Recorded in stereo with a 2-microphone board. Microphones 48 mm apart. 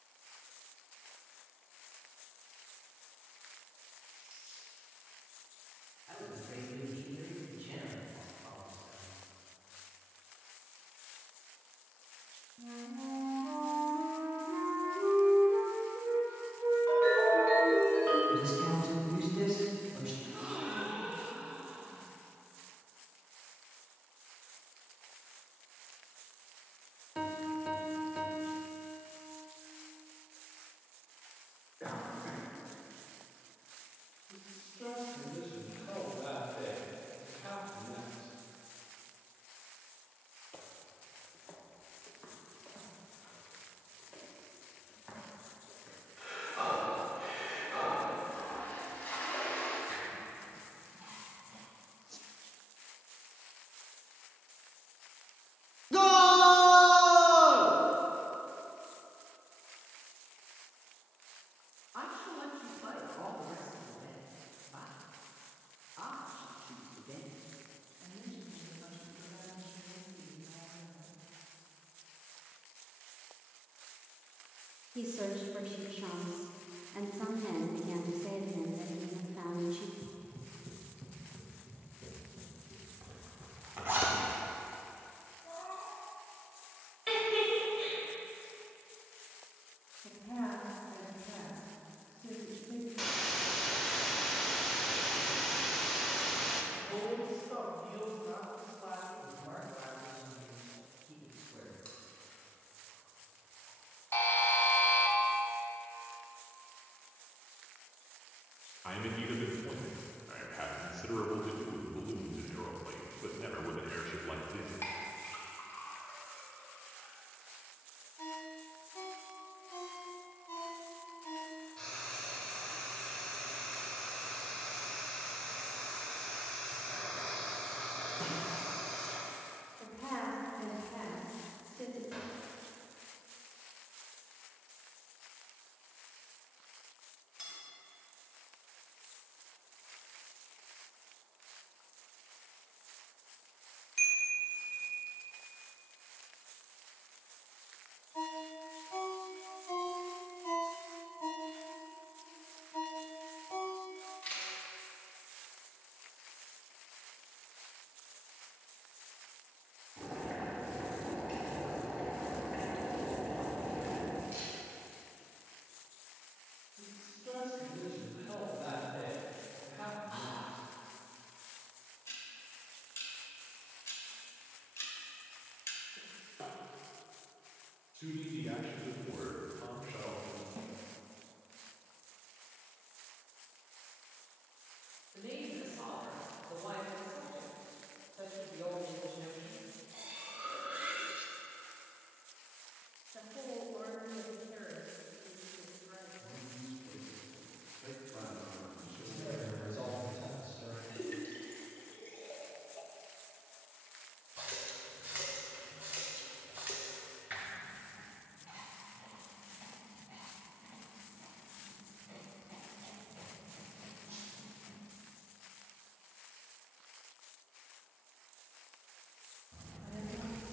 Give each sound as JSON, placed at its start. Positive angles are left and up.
{"t": 4.1, "sound": "crumpling", "side_deg": -30, "distance_m": 2.0}
{"t": 6.1, "sound": "a man speaking", "side_deg": -45, "distance_m": 1.6}
{"t": 12.6, "sound": "a flute", "side_deg": -80, "distance_m": 0.5}
{"t": 16.9, "sound": "a ringtone", "side_deg": -60, "distance_m": 2.0}
{"t": 18.3, "sound": "a man speaking", "side_deg": -20, "distance_m": 1.7}
{"t": 20.2, "sound": "a gasp", "side_deg": -20, "distance_m": 0.5}
{"t": 27.1, "sound": "a piano", "side_deg": -15, "distance_m": 0.5}
{"t": 31.8, "sound": "a cough", "side_deg": -30, "distance_m": 1.7}
{"t": 34.3, "sound": "a man speaking", "side_deg": -5, "distance_m": 2.0}
{"t": 40.5, "sound": "footsteps", "side_deg": 30, "distance_m": 0.8}
{"t": 46.2, "sound": "breathing", "side_deg": -10, "distance_m": 1.4}
{"t": 48.3, "sound": "a toilet flushing", "side_deg": 40, "distance_m": 1.4}
{"t": 49.9, "sound": "a squeak", "side_deg": -45, "distance_m": 1.4}
{"t": 52.1, "sound": "a squeak", "side_deg": 5, "distance_m": 0.8}
{"t": 55.9, "sound": "a shout", "side_deg": 10, "distance_m": 0.6}
{"t": 61.9, "sound": "a woman speaking", "side_deg": -45, "distance_m": 1.3}
{"t": 68.0, "sound": "a woman speaking", "side_deg": -15, "distance_m": 1.2}
{"t": 75.0, "sound": "a woman speaking", "side_deg": -20, "distance_m": 0.6}
{"t": 80.0, "sound": "running footsteps", "side_deg": -35, "distance_m": 0.6}
{"t": 83.0, "sound": "a zipper", "side_deg": -50, "distance_m": 0.8}
{"t": 85.4, "sound": "a cat meowing", "side_deg": 50, "distance_m": 0.9}
{"t": 87.1, "sound": "a giggle", "side_deg": -5, "distance_m": 1.9}
{"t": 90.0, "sound": "a woman speaking", "side_deg": 40, "distance_m": 1.1}
{"t": 93.0, "sound": "a hiss", "side_deg": 0, "distance_m": 0.7}
{"t": 96.7, "sound": "a woman speaking", "side_deg": -10, "distance_m": 2.0}
{"t": 99.1, "sound": "a woman speaking", "side_deg": -70, "distance_m": 1.9}
{"t": 101.8, "sound": "chewing", "side_deg": 30, "distance_m": 0.9}
{"t": 104.1, "sound": "a buzzer", "side_deg": 55, "distance_m": 0.5}
{"t": 108.8, "sound": "a man speaking", "side_deg": 5, "distance_m": 0.8}
{"t": 114.8, "sound": "a clink", "side_deg": 70, "distance_m": 1.2}
{"t": 118.2, "sound": "a ringtone", "side_deg": 55, "distance_m": 0.7}
{"t": 121.8, "sound": "frying", "side_deg": 10, "distance_m": 1.5}
{"t": 128.2, "sound": "a snare drum", "side_deg": 10, "distance_m": 1.1}
{"t": 129.8, "sound": "a woman speaking", "side_deg": 5, "distance_m": 1.7}
{"t": 132.1, "sound": "a gunshot", "side_deg": -15, "distance_m": 0.7}
{"t": 137.4, "sound": "cutlery clinking", "side_deg": -15, "distance_m": 1.7}
{"t": 144.0, "sound": "a chime", "side_deg": 0, "distance_m": 1.2}
{"t": 148.1, "sound": "a ringtone", "side_deg": 55, "distance_m": 1.1}
{"t": 154.2, "sound": "a camera shutter", "side_deg": 35, "distance_m": 1.3}
{"t": 160.0, "sound": "boiling", "side_deg": -30, "distance_m": 2.0}
{"t": 164.3, "sound": "a camera shutter", "side_deg": -60, "distance_m": 1.8}
{"t": 166.8, "sound": "a man speaking", "side_deg": -30, "distance_m": 2.0}
{"t": 170.1, "sound": "whispering", "side_deg": 0, "distance_m": 1.2}
{"t": 172.1, "sound": "ticking", "side_deg": 80, "distance_m": 0.8}
{"t": 176.0, "sound": "a drawer", "side_deg": -75, "distance_m": 1.7}
{"t": 177.9, "sound": "a man speaking", "side_deg": -45, "distance_m": 1.8}
{"t": 180.6, "sound": "a snare drum", "side_deg": -75, "distance_m": 0.7}
{"t": 185.1, "sound": "a woman speaking", "side_deg": -65, "distance_m": 2.0}
{"t": 189.9, "sound": "cutlery clinking", "side_deg": -30, "distance_m": 0.5}
{"t": 193.1, "sound": "a woman speaking", "side_deg": -20, "distance_m": 1.1}
{"t": 196.2, "sound": "a man speaking", "side_deg": -30, "distance_m": 1.4}
{"t": 199.0, "sound": "a man speaking", "side_deg": -55, "distance_m": 2.0}
{"t": 200.9, "sound": "a splash", "side_deg": 50, "distance_m": 0.7}
{"t": 204.4, "sound": "a running tap", "side_deg": -40, "distance_m": 0.7}
{"t": 207.3, "sound": "a squeak", "side_deg": -45, "distance_m": 1.1}
{"t": 214.0, "sound": "a squeak", "side_deg": -60, "distance_m": 2.0}
{"t": 219.5, "sound": "a child speaking", "side_deg": -75, "distance_m": 1.4}